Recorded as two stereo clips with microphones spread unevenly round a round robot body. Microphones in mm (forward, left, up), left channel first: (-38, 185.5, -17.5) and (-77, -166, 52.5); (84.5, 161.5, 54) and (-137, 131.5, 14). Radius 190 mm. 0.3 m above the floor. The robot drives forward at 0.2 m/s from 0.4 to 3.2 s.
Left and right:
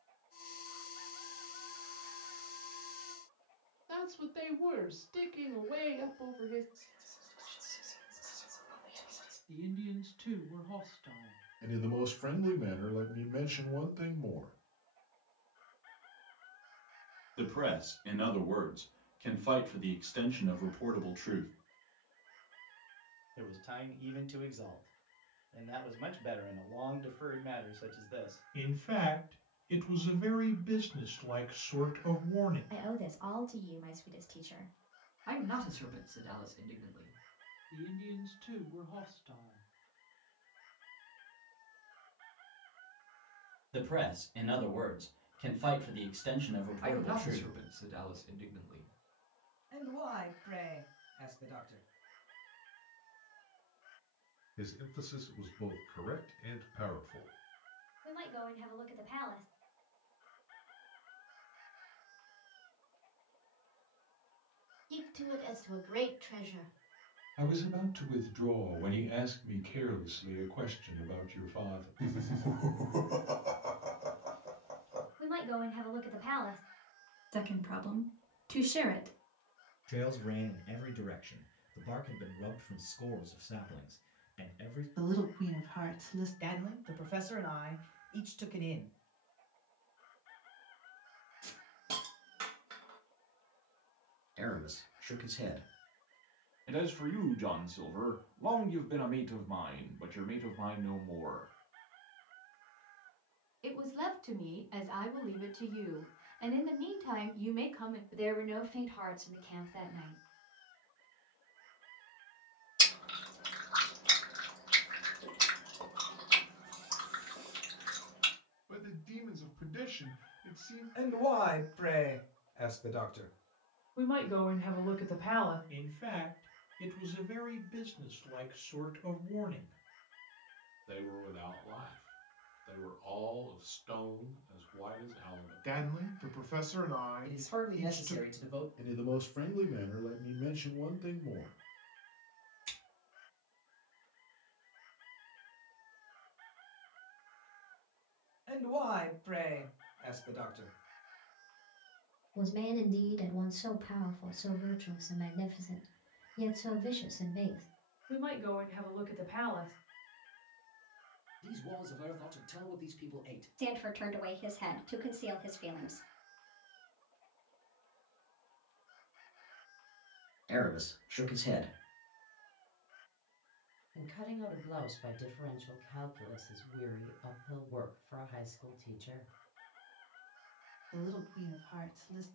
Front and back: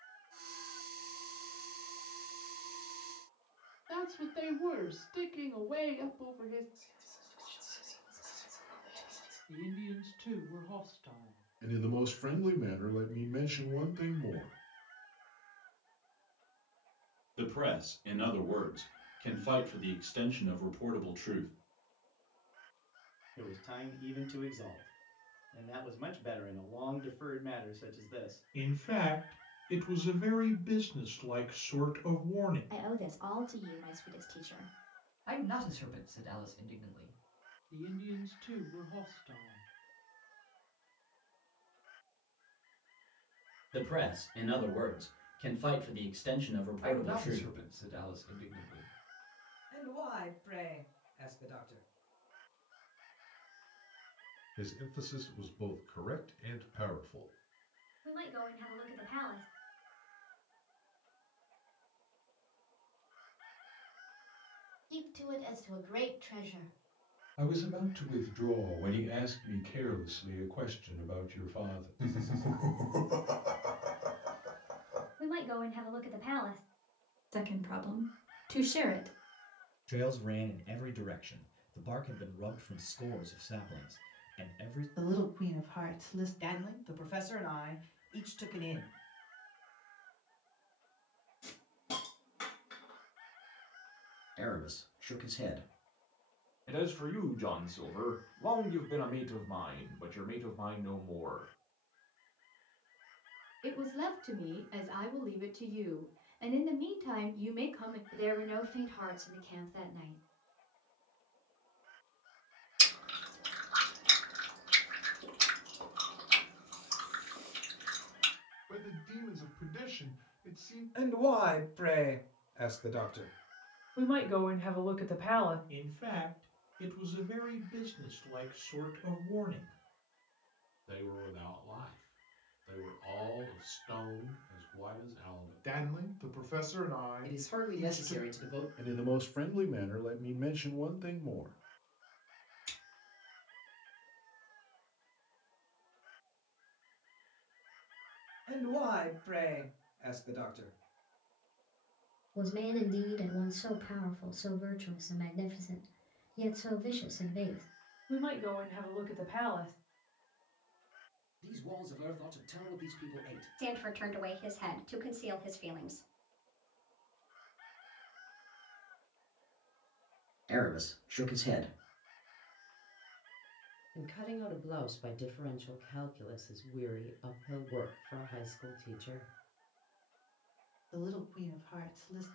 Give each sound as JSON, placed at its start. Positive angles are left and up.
{"t": 3.9, "sound": "a woman speaking", "azimuth_deg": -90, "distance_m": 1.0}
{"t": 6.8, "sound": "whispering", "azimuth_deg": -100, "distance_m": 1.5}
{"t": 9.5, "sound": "a woman speaking", "azimuth_deg": -135, "distance_m": 0.9}
{"t": 11.6, "sound": "a man speaking", "azimuth_deg": 175, "distance_m": 1.5}
{"t": 17.4, "sound": "a man speaking", "azimuth_deg": -160, "distance_m": 1.5}
{"t": 23.4, "sound": "a man speaking", "azimuth_deg": -80, "distance_m": 1.2}
{"t": 28.5, "sound": "a man speaking", "azimuth_deg": -35, "distance_m": 1.2}
{"t": 32.7, "sound": "a woman speaking", "azimuth_deg": 170, "distance_m": 0.9}
{"t": 35.3, "sound": "a man speaking", "azimuth_deg": -130, "distance_m": 2.0}
{"t": 37.7, "sound": "a woman speaking", "azimuth_deg": 180, "distance_m": 1.8}
{"t": 43.7, "sound": "a man speaking", "azimuth_deg": -65, "distance_m": 1.3}
{"t": 46.8, "sound": "a man speaking", "azimuth_deg": -65, "distance_m": 1.6}
{"t": 49.7, "sound": "a man speaking", "azimuth_deg": -10, "distance_m": 0.9}
{"t": 54.6, "sound": "a man speaking", "azimuth_deg": 65, "distance_m": 1.2}
{"t": 58.0, "sound": "a woman speaking", "azimuth_deg": -175, "distance_m": 1.9}
{"t": 64.9, "sound": "a woman speaking", "azimuth_deg": -110, "distance_m": 1.5}
{"t": 67.4, "sound": "a man speaking", "azimuth_deg": -110, "distance_m": 1.4}
{"t": 72.0, "sound": "laughter", "azimuth_deg": -170, "distance_m": 1.4}
{"t": 75.2, "sound": "a woman speaking", "azimuth_deg": -115, "distance_m": 1.1}
{"t": 77.3, "sound": "a woman speaking", "azimuth_deg": -160, "distance_m": 1.1}
{"t": 79.9, "sound": "a man speaking", "azimuth_deg": 65, "distance_m": 1.1}
{"t": 85.0, "sound": "a woman speaking", "azimuth_deg": -110, "distance_m": 1.0}
{"t": 86.4, "sound": "a man speaking", "azimuth_deg": -40, "distance_m": 0.9}
{"t": 91.4, "sound": "a hiss", "azimuth_deg": -45, "distance_m": 0.5}
{"t": 94.4, "sound": "a man speaking", "azimuth_deg": -65, "distance_m": 1.0}
{"t": 96.7, "sound": "a man speaking", "azimuth_deg": -75, "distance_m": 0.9}
{"t": 103.6, "sound": "a woman speaking", "azimuth_deg": -135, "distance_m": 1.1}
{"t": 108.1, "sound": "a woman speaking", "azimuth_deg": -170, "distance_m": 1.9}
{"t": 112.8, "sound": "chewing", "azimuth_deg": 180, "distance_m": 1.8}
{"t": 118.7, "sound": "a man speaking", "azimuth_deg": -145, "distance_m": 2.0}
{"t": 121.0, "sound": "a man speaking", "azimuth_deg": 75, "distance_m": 0.9}
{"t": 124.0, "sound": "a woman speaking", "azimuth_deg": 110, "distance_m": 1.0}
{"t": 125.7, "sound": "a man speaking", "azimuth_deg": 155, "distance_m": 1.6}
{"t": 130.9, "sound": "a man speaking", "azimuth_deg": -120, "distance_m": 1.7}
{"t": 135.6, "sound": "a man speaking", "azimuth_deg": -150, "distance_m": 0.9}
{"t": 137.2, "sound": "a man speaking", "azimuth_deg": 5, "distance_m": 1.0}
{"t": 138.8, "sound": "a man speaking", "azimuth_deg": 115, "distance_m": 0.9}
{"t": 142.7, "sound": "scissors", "azimuth_deg": -135, "distance_m": 1.2}
{"t": 148.5, "sound": "a man speaking", "azimuth_deg": -175, "distance_m": 1.5}
{"t": 152.3, "sound": "a woman speaking", "azimuth_deg": 110, "distance_m": 1.6}
{"t": 158.1, "sound": "a woman speaking", "azimuth_deg": -40, "distance_m": 1.3}
{"t": 161.4, "sound": "a man speaking", "azimuth_deg": 170, "distance_m": 2.0}
{"t": 163.6, "sound": "a woman speaking", "azimuth_deg": -140, "distance_m": 1.9}
{"t": 170.5, "sound": "a man speaking", "azimuth_deg": -175, "distance_m": 1.7}
{"t": 173.9, "sound": "a woman speaking", "azimuth_deg": 50, "distance_m": 1.0}
{"t": 180.9, "sound": "a woman speaking", "azimuth_deg": 0, "distance_m": 1.2}